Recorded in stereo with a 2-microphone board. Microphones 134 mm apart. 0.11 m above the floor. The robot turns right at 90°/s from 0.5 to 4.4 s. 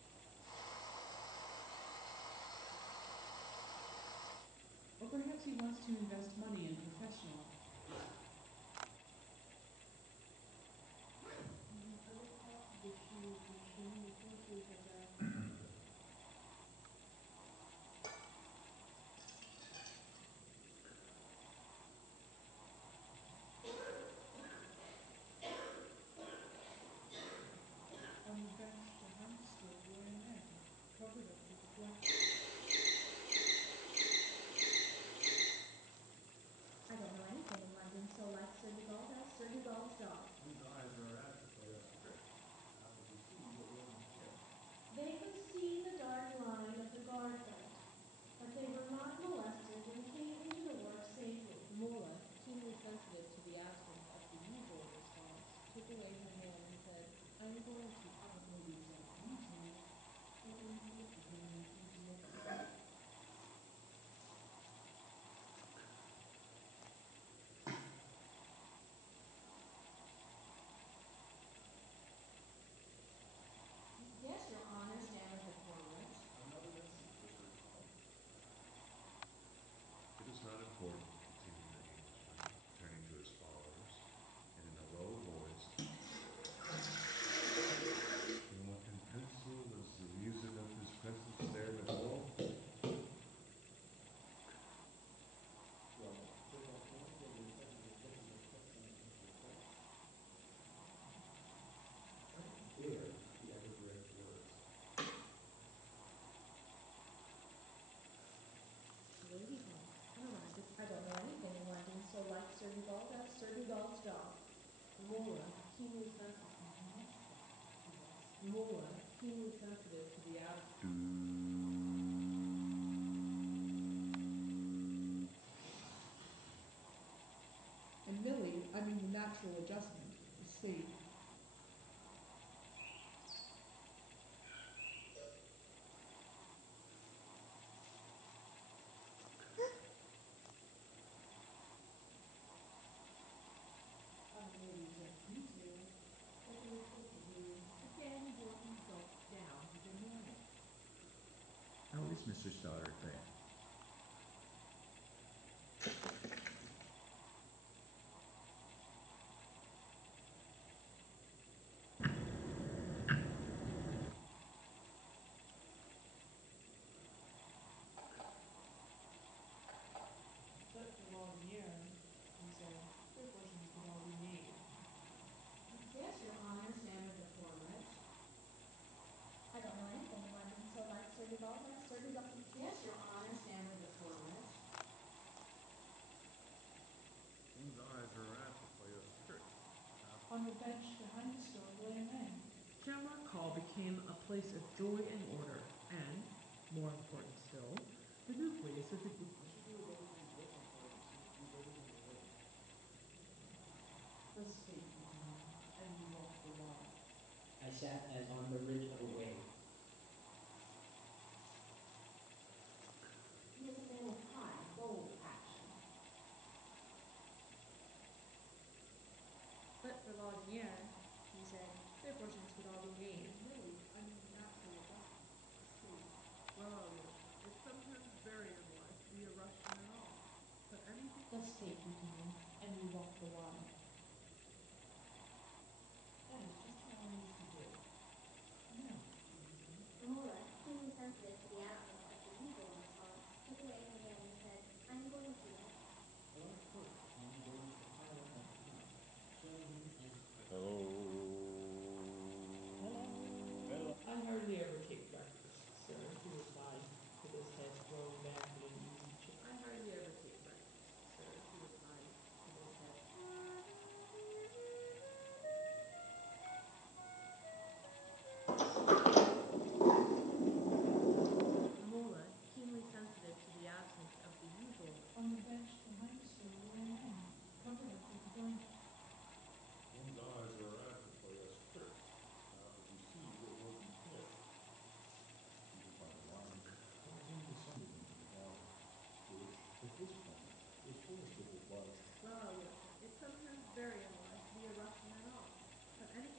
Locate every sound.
5.0 s a woman speaking: 25° right (ahead or behind), 1.9 m
7.5 s a zipper: 5° right (ahead or behind), 8 m
11.7 s a woman speaking: 10° left (ahead or behind), 2.5 m
15.2 s throat clearing: 40° left (ahead or behind), 2.5 m
18.0 s dishes clattering: 35° left (ahead or behind), 1.7 m
23.6 s a cough: centre (ahead or behind), 4 m
28.2 s a woman speaking: 20° right (ahead or behind), 2 m
32.0 s an alarm: 60° right (ahead or behind), 3 m
36.9 s a woman speaking: 30° right (ahead or behind), 1.4 m
40.4 s a man speaking: 20° left (ahead or behind), 7 m
44.9 s a woman speaking: 35° right (ahead or behind), 4.5 m
51.7 s a woman speaking: 40° left (ahead or behind), 1.7 m
58.2 s a woman speaking: 15° right (ahead or behind), 6.5 m
62.2 s dishes clattering: 25° left (ahead or behind), 1.0 m
67.7 s a splash: 25° right (ahead or behind), 4 m
74.0 s a woman speaking: 25° right (ahead or behind), 3 m
76.3 s a man speaking: 5° left (ahead or behind), 7 m
80.2 s a man speaking: 10° left (ahead or behind), 2.0 m
85.8 s a toilet flushing: 30° left (ahead or behind), 1.0 m
88.5 s a man speaking: 15° left (ahead or behind), 1.9 m
91.4 s footsteps: 10° right (ahead or behind), 6.5 m
96.0 s a man speaking: 20° right (ahead or behind), 4 m
102.3 s a man speaking: 55° right (ahead or behind), 5.5 m
105.0 s hammering: 25° left (ahead or behind), 3 m
109.2 s a woman speaking: 15° right (ahead or behind), 1.3 m
110.8 s a woman speaking: 30° right (ahead or behind), 2 m
115.0 s a woman speaking: 35° left (ahead or behind), 2 m
116.6 s a woman speaking: 15° left (ahead or behind), 3.5 m
118.4 s a woman speaking: 50° right (ahead or behind), 1.8 m
120.8 s singing: 15° right (ahead or behind), 0.8 m
125.4 s tearing paper: 30° right (ahead or behind), 7.5 m
128.1 s a woman speaking: 45° right (ahead or behind), 1.5 m
132.8 s a bird: 30° left (ahead or behind), 2.5 m
135.2 s a cowbell: 15° left (ahead or behind), 2.5 m
139.6 s a gasp: 70° left (ahead or behind), 0.6 m
144.3 s a woman speaking: 40° right (ahead or behind), 4.5 m
147.8 s a woman speaking: 25° left (ahead or behind), 1.4 m
151.9 s a man speaking: 20° left (ahead or behind), 1.1 m
155.8 s an explosion: 25° left (ahead or behind), 0.7 m
162.0 s ticking: 15° left (ahead or behind), 0.7 m
168.0 s an alarm clock: 35° right (ahead or behind), 5.5 m
170.7 s a woman speaking: centre (ahead or behind), 2.5 m
175.7 s a woman speaking: 50° right (ahead or behind), 5.5 m
179.5 s a woman speaking: 30° left (ahead or behind), 4 m
182.3 s a woman speaking: 45° right (ahead or behind), 5.5 m
187.6 s a man speaking: 20° left (ahead or behind), 1.1 m
190.3 s a woman speaking: 15° right (ahead or behind), 3.5 m
192.8 s a woman speaking: 25° right (ahead or behind), 1.1 m
199.3 s a man speaking: 5° right (ahead or behind), 3 m
204.3 s a woman speaking: 15° left (ahead or behind), 4 m
207.6 s a man speaking: 65° right (ahead or behind), 3.5 m
213.6 s a woman speaking: 15° left (ahead or behind), 7 m
219.8 s a woman speaking: centre (ahead or behind), 1.6 m
223.3 s a woman speaking: 40° left (ahead or behind), 1.9 m
226.6 s a woman speaking: 10° right (ahead or behind), 1.2 m
231.3 s a woman speaking: 10° right (ahead or behind), 2.5 m
236.3 s a woman speaking: 65° left (ahead or behind), 3 m
240.0 s a woman speaking: 10° right (ahead or behind), 8 m
246.3 s a man speaking: 45° right (ahead or behind), 2.5 m
250.4 s singing: 10° left (ahead or behind), 0.5 m
254.0 s a woman speaking: 55° left (ahead or behind), 2.5 m
259.4 s a woman speaking: 25° right (ahead or behind), 1.5 m
263.1 s a flute: 75° left (ahead or behind), 0.9 m
268.5 s a sliding door: 60° left (ahead or behind), 1.0 m
271.8 s a woman speaking: 10° left (ahead or behind), 1.3 m
275.1 s a woman speaking: 40° right (ahead or behind), 4 m
279.9 s a man speaking: 50° left (ahead or behind), 2.5 m
285.7 s a man speaking: 30° left (ahead or behind), 3.5 m
292.2 s a woman speaking: 15° left (ahead or behind), 1.3 m